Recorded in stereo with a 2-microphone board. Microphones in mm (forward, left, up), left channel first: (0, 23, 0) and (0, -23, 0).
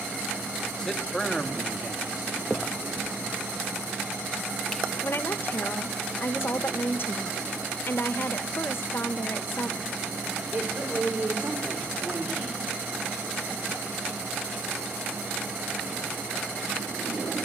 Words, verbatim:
Didn't burn her many things. When I left Carol, I was all but nineteen, and I had at first found her at seven. It's the way you something.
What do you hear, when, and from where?
0.8 s a man speaking: 15° left (ahead or behind), 2 m; by 2.3 s 15° right (ahead or behind), 3 m
2.5 s a finger snap: 10° left (ahead or behind), 1.3 m
5.0 s a woman speaking: 55° left (ahead or behind), 1.0 m
10.5 s a woman speaking: 35° right (ahead or behind), 4.5 m